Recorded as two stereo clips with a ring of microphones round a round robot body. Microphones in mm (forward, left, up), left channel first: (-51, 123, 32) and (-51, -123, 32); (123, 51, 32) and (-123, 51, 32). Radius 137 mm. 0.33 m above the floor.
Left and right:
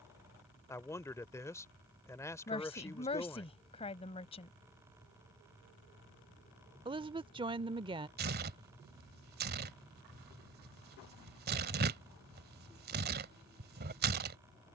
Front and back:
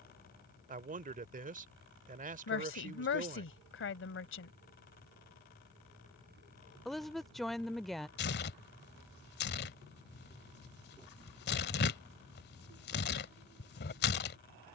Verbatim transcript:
I wondered at this, and asked mercy, her if she was mercy, going. Mercy! Cried the merchant. Elizabeth joined them again.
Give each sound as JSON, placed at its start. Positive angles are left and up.
{"t": 0.7, "sound": "a man speaking", "azimuth_deg": 160}
{"t": 2.5, "sound": "a woman speaking", "azimuth_deg": 25}
{"t": 6.8, "sound": "a woman speaking", "azimuth_deg": -90}
{"t": 8.2, "sound": "tearing paper", "azimuth_deg": -45}